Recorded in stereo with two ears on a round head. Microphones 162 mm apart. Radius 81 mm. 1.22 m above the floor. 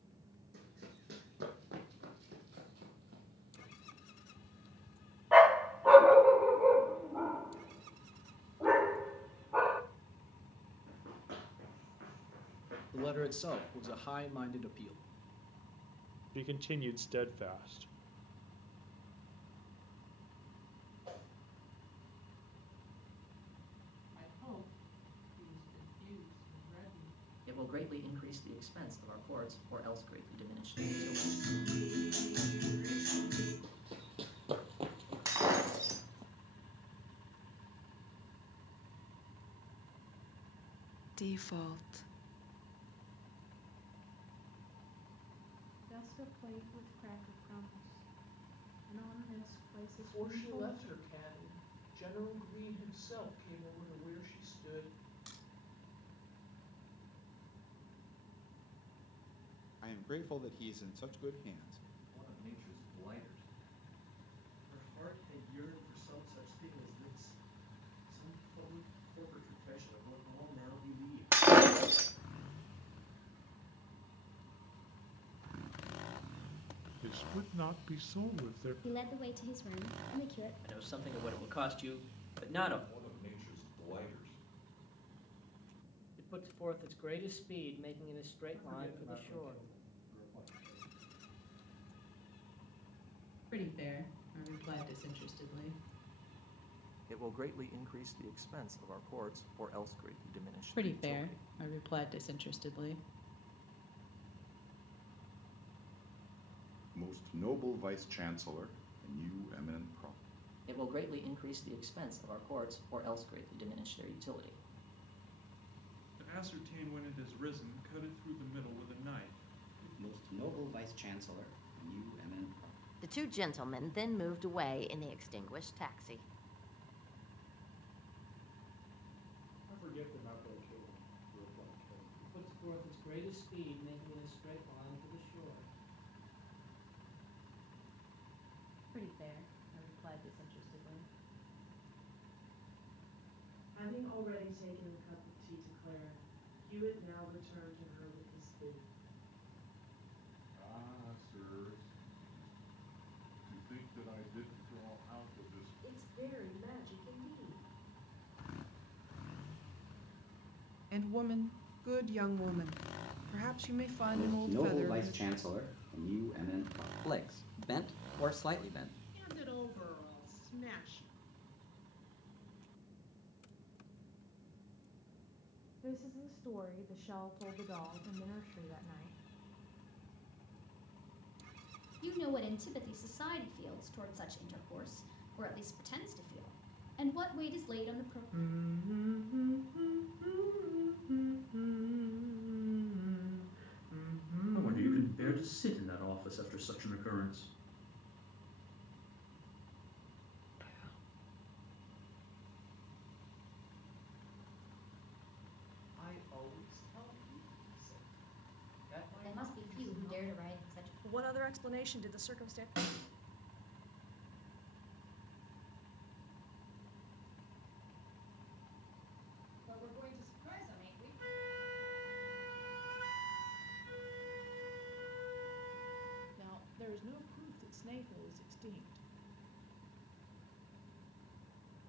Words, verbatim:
The letter itself was a high-minded appeal. He continued steadfast. I hope he is diffused and reddened. It will greatly increase the expense of our courts, or else greatly diminish the utility. Default. Dust a plate with cracker crumbs, and on this place a Before she left her cabin, General Greene himself came over to where she stood. I am grateful that he is in such good hands. One of nature's blighters. Her heart had yearned for some such thing as this, some phony corporate confession of what all now believe. This would not be so if there... He led the way to his room, and the curate... I know something of what it will cost you, but not of... One of nature's blighters. It puts forth its greatest speed, making it a straight line for the shore. Pretty fair, I replied disinterestedly. It will greatly increase the expense of our courts, or else greatly diminish the utility. Pretty fair, I replied disinterestedly. Most noble Vice-Chancellor, and you, eminent Pro. It will greatly increase the expense of our courts, or else greatly diminish their utility. To ascertain when it has risen, cut it through the middle with a knife. Most noble Vice-Chancellor, and you, eminent Pro. The two gentlemen then moved away in the extinguished taxi. I forget the map located, replied Kevin. It puts forth its greatest speed, making it a straight line for the shore. Pretty fair, I replied disinterestedly. Having already taken a cup of tea to Clara, Hewitt now returned to her with his food. Ah, sirs, to think that I didn't draw out of this... It's very magic indeed. And woman, good young woman, perhaps you may find an old feather... Noble Vice-Chancellor, and you, eminent Pro. Legs, bent or slightly bent. Hand it over or I'll smash you. This is the story the shell told the dolls in the nursery that night. You know what antipathy society feels towards such intercourse, or at least pretends to feel, and what weight is laid on the pro- I wonder you can bear to sit in that office after such an occurrence. I always tell you, he said, that my there must be few who dare to ride in such a... What other explanation did the circumstance... But we're going to surprise them, ain't we? Now, there is no proof that Snaefell is extinct.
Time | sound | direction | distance
0.5 | running footsteps | 65° right (ahead or behind) | 3.5 m
5.3 | a dog barking | 5° right (ahead or behind) | 0.8 m
10.9 | running footsteps | 70° right (ahead or behind) | 4.5 m
12.9 | a man speaking | 5° left (ahead or behind) | 1.1 m
16.4 | a man speaking | 35° right (ahead or behind) | 0.5 m
21.1 | a whoosh | 30° right (ahead or behind) | 2.5 m
24.1 | a woman speaking | 10° right (ahead or behind) | 8 m
27.5 | a man speaking | 85° right | 1.9 m
30.8 | a guitar | 60° right (ahead or behind) | 6.5 m
33.6 | running footsteps | 35° right (ahead or behind) | 1.9 m
35.2 | breaking glass | 20° right (ahead or behind) | 2.5 m
41.2 | a woman speaking | 65° left (ahead or behind) | 0.5 m
45.9 | a woman speaking | 15° right (ahead or behind) | 1.3 m
50.0 | a woman speaking | 20° left (ahead or behind) | 5 m
55.3 | a crack | centre (ahead or behind) | 6 m
59.8 | a man speaking | 25° left (ahead or behind) | 0.7 m
62.1 | a man speaking | 10° right (ahead or behind) | 6.5 m
64.7 | a man speaking | 80° right | 5.5 m
71.3 | breaking glass | 15° right (ahead or behind) | 1.3 m
77.0 | a man speaking | 80° right | 0.6 m
78.8 | a woman speaking | 30° left (ahead or behind) | 1.3 m
80.6 | a man speaking | 5° right (ahead or behind) | 1.8 m
82.9 | a man speaking | 40° left (ahead or behind) | 4 m
86.2 | a man speaking | 10° left (ahead or behind) | 1.6 m
88.5 | a man speaking | 20° right (ahead or behind) | 8 m
93.5 | a woman speaking | 55° left (ahead or behind) | 4 m
97.1 | a man speaking | 15° right (ahead or behind) | 0.7 m
100.8 | a woman speaking | 30° left (ahead or behind) | 1.0 m
107.0 | a man speaking | 15° right (ahead or behind) | 1.3 m
110.7 | a man speaking | 30° right (ahead or behind) | 1.6 m
116.2 | a man speaking | 75° right (ahead or behind) | 1.9 m
120.0 | a man speaking | 45° right (ahead or behind) | 1.7 m
123.0 | a woman speaking | 5° left (ahead or behind) | 0.5 m
129.7 | a man speaking | 35° left (ahead or behind) | 1.8 m
132.2 | a man speaking | 45° left (ahead or behind) | 3.5 m
138.9 | a woman speaking | 15° right (ahead or behind) | 1.1 m
143.8 | a woman speaking | 85° right | 3.5 m
150.5 | a man speaking | 15° right (ahead or behind) | 7 m
155.8 | a woman speaking | 20° right (ahead or behind) | 4.5 m
160.9 | a woman speaking | 55° right (ahead or behind) | 0.7 m
164.1 | a man speaking | 20° right (ahead or behind) | 1.5 m
167.1 | a man speaking | 25° left (ahead or behind) | 0.9 m
169.1 | a woman speaking | 75° left (ahead or behind) | 1.8 m
175.8 | a woman speaking | centre (ahead or behind) | 1.3 m
182.0 | a woman speaking | 25° left (ahead or behind) | 2.0 m
188.3 | singing | 80° right | 1.5 m
194.5 | a man speaking | 85° left | 1.8 m
200.6 | whispering | 10° left (ahead or behind) | 0.9 m
206.0 | a woman speaking | 10° left (ahead or behind) | 5.5 m
209.2 | a woman speaking | 5° left (ahead or behind) | 5 m
211.0 | a woman speaking | 70° right (ahead or behind) | 0.6 m
212.8 | a snare drum | 65° right (ahead or behind) | 3 m
219.7 | a woman speaking | 40° right (ahead or behind) | 5.5 m
221.2 | a flute | 75° right (ahead or behind) | 1.1 m
226.4 | a woman speaking | 40° right (ahead or behind) | 1.3 m